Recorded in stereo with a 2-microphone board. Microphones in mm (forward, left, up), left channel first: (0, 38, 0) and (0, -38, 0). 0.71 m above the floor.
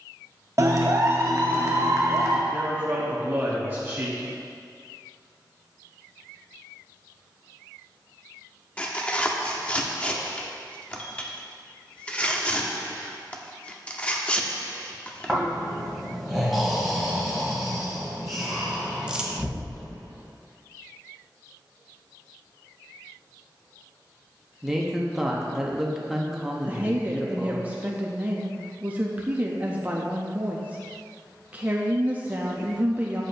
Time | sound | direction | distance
0.6 | a clap | 40° right (ahead or behind) | 0.7 m
2.5 | a man speaking | 25° right (ahead or behind) | 0.8 m
8.8 | tearing paper | 15° left (ahead or behind) | 0.6 m
15.3 | snoring | centre (ahead or behind) | 1.9 m
19.1 | crumpling | 10° right (ahead or behind) | 0.7 m
24.6 | a man speaking | 5° right (ahead or behind) | 0.8 m
26.6 | a woman speaking | 20° right (ahead or behind) | 0.5 m